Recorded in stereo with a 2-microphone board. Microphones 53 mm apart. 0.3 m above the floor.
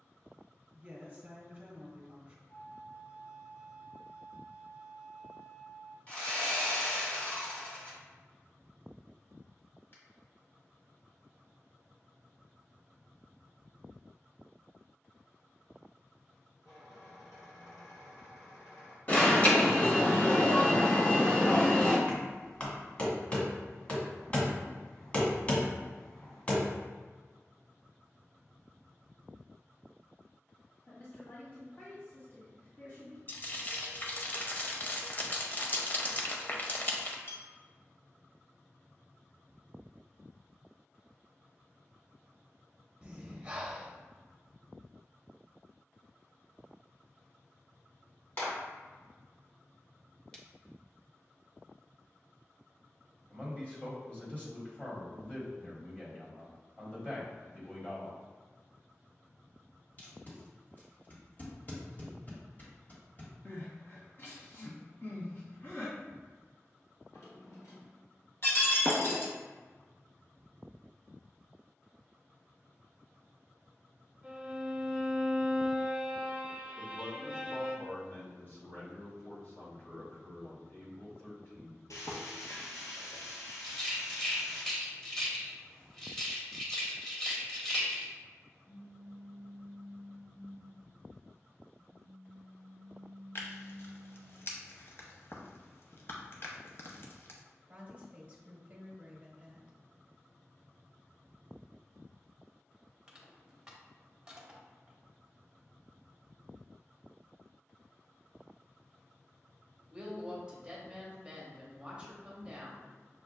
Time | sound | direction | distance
0.7 | a woman speaking | 25° right (ahead or behind) | 1.6 m
2.5 | a flute | 55° left (ahead or behind) | 1.0 m
6.1 | sawing | 30° left (ahead or behind) | 2.0 m
9.9 | a finger snap | 45° left (ahead or behind) | 1.6 m
16.6 | a squeak | 80° left | 2.0 m
19.1 | an alarm | 35° left (ahead or behind) | 0.9 m
22.1 | knocking | 25° left (ahead or behind) | 1.7 m
30.9 | a woman speaking | 45° left (ahead or behind) | 1.8 m
33.3 | frying | 35° left (ahead or behind) | 0.6 m
37.3 | a bell | 60° left (ahead or behind) | 1.3 m
43.0 | breathing | 20° right (ahead or behind) | 0.7 m
48.4 | a clap | 50° left (ahead or behind) | 1.9 m
50.3 | a splash | 20° left (ahead or behind) | 0.6 m
53.3 | a man speaking | 25° left (ahead or behind) | 1.4 m
60.0 | tape being pulled | 35° left (ahead or behind) | 1.6 m
63.5 | crying | 45° left (ahead or behind) | 1.2 m
67.0 | a drawer | 80° left | 1.9 m
68.4 | breaking glass | 50° left (ahead or behind) | 0.8 m
74.2 | a violin | 20° right (ahead or behind) | 1.0 m
76.8 | a man speaking | 45° left (ahead or behind) | 1.7 m
81.9 | frying | 80° left | 1.1 m
83.6 | a rattle | 10° left (ahead or behind) | 1.0 m
88.7 | a pop | 75° left (ahead or behind) | 1.7 m
93.3 | tearing paper | 50° left (ahead or behind) | 0.7 m
97.7 | a woman speaking | 25° right (ahead or behind) | 1.2 m
103.1 | crushing | 15° right (ahead or behind) | 0.9 m
109.9 | a woman speaking | 20° right (ahead or behind) | 0.9 m